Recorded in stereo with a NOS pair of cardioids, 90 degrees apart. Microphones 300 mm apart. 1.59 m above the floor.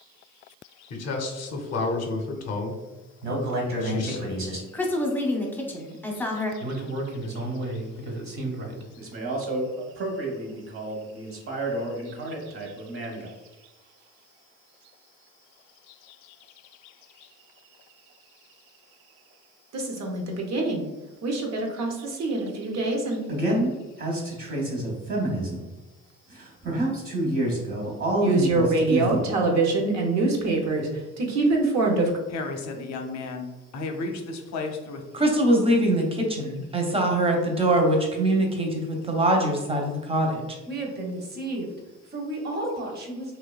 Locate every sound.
0.9 s a man speaking: 60° left, 0.6 m
3.2 s a man speaking: 70° right, 1.3 m
4.7 s a woman speaking: 5° left, 0.6 m
6.6 s a man speaking: 65° right, 1.0 m
9.0 s a man speaking: 45° right, 0.8 m
19.7 s a woman speaking: 60° right, 0.6 m
23.3 s a man speaking: 50° right, 0.9 m
28.2 s a woman speaking: 65° right, 0.7 m
32.3 s a woman speaking: 65° left, 0.6 m
35.1 s a woman speaking: 20° right, 0.6 m
40.7 s a woman speaking: 35° right, 0.6 m